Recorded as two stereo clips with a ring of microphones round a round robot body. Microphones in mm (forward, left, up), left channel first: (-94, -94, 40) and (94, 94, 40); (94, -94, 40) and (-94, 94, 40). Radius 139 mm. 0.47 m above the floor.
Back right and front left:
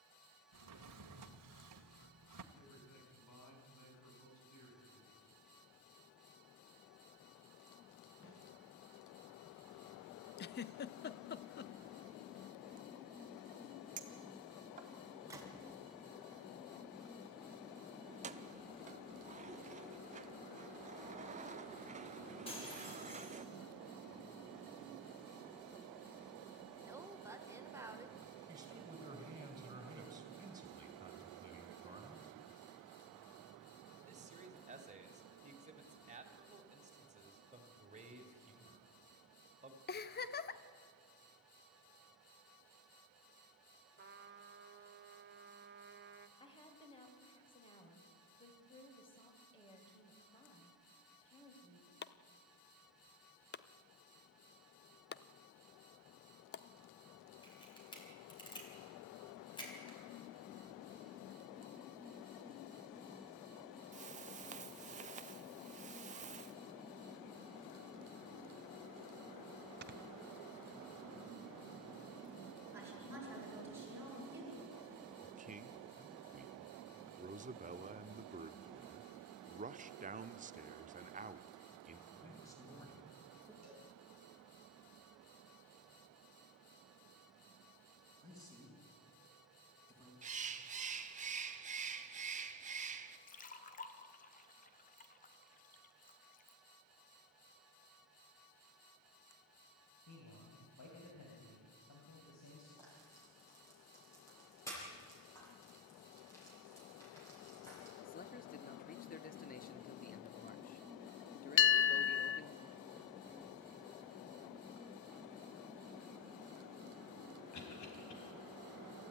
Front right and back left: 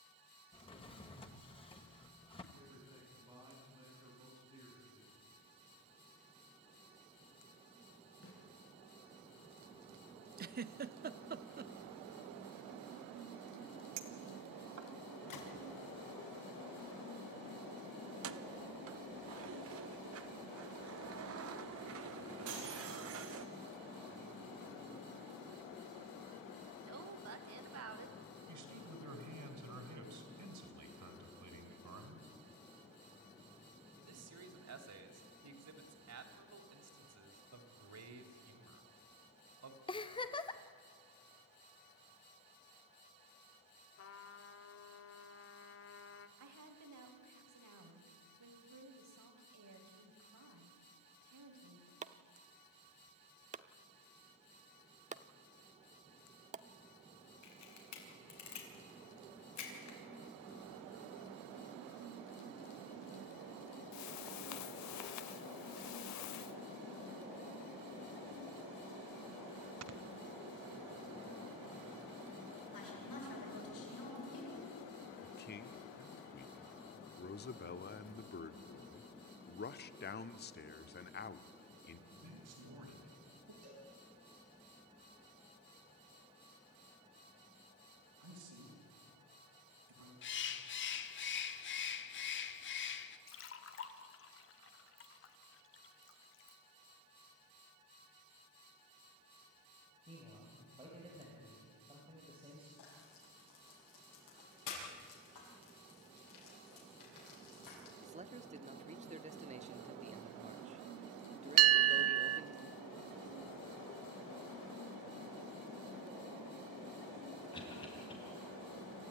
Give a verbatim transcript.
Essays, he exhibits admirable instances of grave humor. Of I had been out perhaps an hour when through the soft air came a cry, counting. King and Queen, Rosabella and the Bird Woman rushed down the stairs and out into the next morning. I see. Neon, balik ka na. Something the same. Letters did not reach their destination until the end of March. Directly Bodhi opened...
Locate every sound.
0.5 s a drawer: 25° left, 1.6 m
2.5 s a man speaking: 150° right, 6.5 m
8.2 s a snare drum: 90° right, 6.5 m
10.4 s a giggle: straight behind, 0.6 m
14.0 s a clink: 105° left, 2.0 m
15.3 s a gunshot: 35° right, 3 m
18.1 s keys jangling: 105° left, 0.9 m
22.4 s breaking glass: 155° left, 5.5 m
26.8 s a woman speaking: 125° left, 2 m
28.5 s a man speaking: 120° left, 4 m
34.0 s a man speaking: 110° left, 2.5 m
39.9 s a giggle: 105° right, 1.0 m
44.0 s a trumpet: 5° right, 1.3 m
46.4 s a woman speaking: 155° left, 4 m
52.0 s chopping: 170° right, 0.7 m
57.4 s a camera shutter: 60° right, 4 m
63.9 s a whoosh: 20° right, 0.9 m
69.8 s snoring: 100° left, 1.0 m
72.7 s a woman speaking: 35° right, 9 m
75.2 s a man speaking: 5° right, 1.0 m
82.1 s a man speaking: 145° left, 5.5 m
83.6 s a cowbell: 160° right, 6 m
88.2 s a man speaking: 150° left, 5.5 m
90.2 s a bird: 10° right, 1.4 m
93.3 s a splash: 80° right, 1.5 m
100.1 s a man speaking: 155° right, 4 m
102.8 s frying: 55° right, 7.5 m
108.0 s a man speaking: 175° right, 1.1 m
111.6 s a bell: 175° left, 0.6 m
117.5 s a cough: 115° right, 4 m